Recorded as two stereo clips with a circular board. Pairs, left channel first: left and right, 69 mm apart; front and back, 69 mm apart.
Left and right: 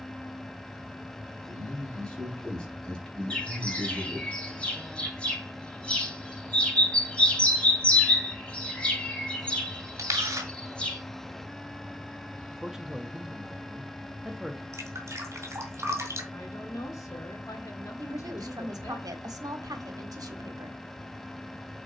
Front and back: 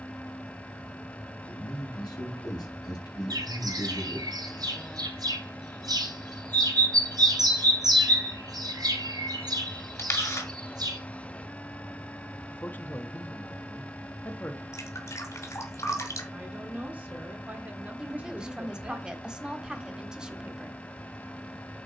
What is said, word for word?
Fortune telling who from Diane? Edward. I don't know, sir. If I had nothing to Two lose, from his pocket, a small packet of tissue paper.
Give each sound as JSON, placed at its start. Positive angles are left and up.
{"t": 1.5, "sound": "a man speaking", "azimuth_deg": 10, "distance_m": 4.0}
{"t": 3.3, "sound": "a bird", "azimuth_deg": 165, "distance_m": 2.5}
{"t": 10.0, "sound": "a camera shutter", "azimuth_deg": -45, "distance_m": 1.8}
{"t": 12.5, "sound": "a man speaking", "azimuth_deg": -15, "distance_m": 1.0}
{"t": 14.7, "sound": "dripping", "azimuth_deg": -40, "distance_m": 3.0}
{"t": 16.3, "sound": "a woman speaking", "azimuth_deg": 115, "distance_m": 2.5}
{"t": 18.0, "sound": "a woman speaking", "azimuth_deg": -100, "distance_m": 1.4}